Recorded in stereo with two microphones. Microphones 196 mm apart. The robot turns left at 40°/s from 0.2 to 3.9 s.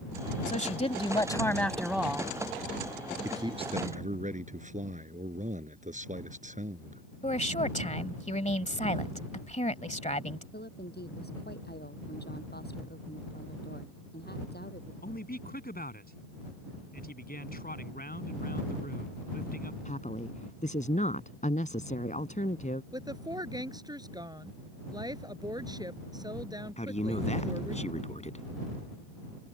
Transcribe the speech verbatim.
So she didn't do much harm after all. It keeps them ever ready to fly or run at the slightest sound. For a short time, he remained silent, apparently striving to... Philip indeed was quite idle when John Foster opened the parlor door, and half doubted... Only be quick about it! And he began trotting round and round the room, lifting up... Happily, this is not a necessary alternative. With the four gangsters gone, life aboard ship settled down quickly... How do you know that? She retorted.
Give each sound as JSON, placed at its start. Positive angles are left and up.
{"t": 0.5, "sound": "a woman speaking", "azimuth_deg": 55}
{"t": 3.2, "sound": "a man speaking", "side_deg": -15}
{"t": 7.2, "sound": "a woman speaking", "side_deg": 35}
{"t": 10.5, "sound": "a woman speaking", "side_deg": 55}
{"t": 15.0, "sound": "a man speaking", "side_deg": 50}
{"t": 19.9, "sound": "a woman speaking", "side_deg": 40}
{"t": 22.9, "sound": "a woman speaking", "side_deg": -20}
{"t": 26.8, "sound": "a man speaking", "side_deg": 35}